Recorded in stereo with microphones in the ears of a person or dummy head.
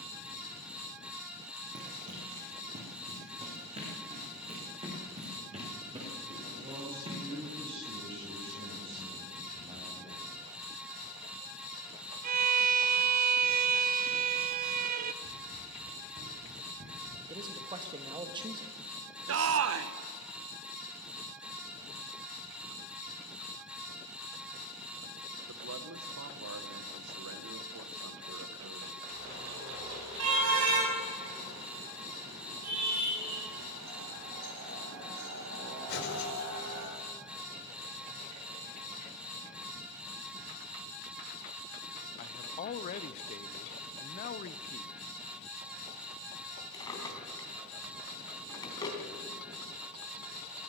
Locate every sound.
1.7 s running footsteps: 35° right (ahead or behind), 5 m; by 7.2 s 25° right (ahead or behind), 13.5 m
6.4 s a man speaking: 25° right (ahead or behind), 9 m
12.2 s a violin: 40° right (ahead or behind), 0.7 m
15.2 s running footsteps: 55° right (ahead or behind), 8 m; by 17.2 s 35° right (ahead or behind), 7.5 m
17.3 s a man speaking: 25° right (ahead or behind), 2.0 m
19.3 s a shout: 70° right (ahead or behind), 1.4 m
25.5 s a man speaking: 75° right (ahead or behind), 1.7 m
29.1 s a car horn: 80° right, 7 m
35.9 s breathing: 60° left (ahead or behind), 5 m
42.2 s a man speaking: 40° left (ahead or behind), 0.8 m
46.7 s a drawer: 25° left (ahead or behind), 3.5 m